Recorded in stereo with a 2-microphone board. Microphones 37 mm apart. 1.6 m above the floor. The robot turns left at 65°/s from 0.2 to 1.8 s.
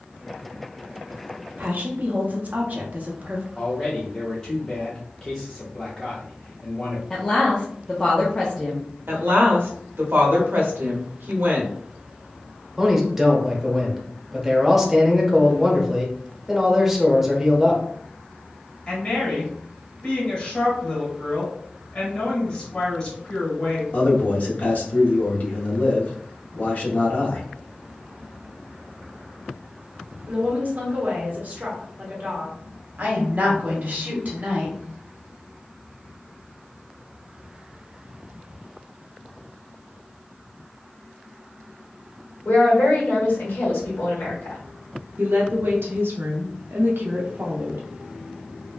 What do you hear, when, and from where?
1.5 s a woman speaking: 50° right (ahead or behind), 0.7 m; by 3.5 s 45° right (ahead or behind), 0.7 m
3.6 s a man speaking: 15° left (ahead or behind), 0.6 m
7.1 s a woman speaking: 20° left (ahead or behind), 0.5 m
9.1 s a woman speaking: 75° right (ahead or behind), 0.9 m
12.8 s a man speaking: 10° right (ahead or behind), 0.8 m
18.9 s a woman speaking: 25° left (ahead or behind), 1.5 m
23.9 s a man speaking: 50° left (ahead or behind), 0.9 m
30.3 s a woman speaking: 50° right (ahead or behind), 0.9 m
33.0 s a woman speaking: 50° right (ahead or behind), 1.0 m
42.5 s a woman speaking: 75° left (ahead or behind), 1.3 m
45.2 s a woman speaking: 80° right, 0.6 m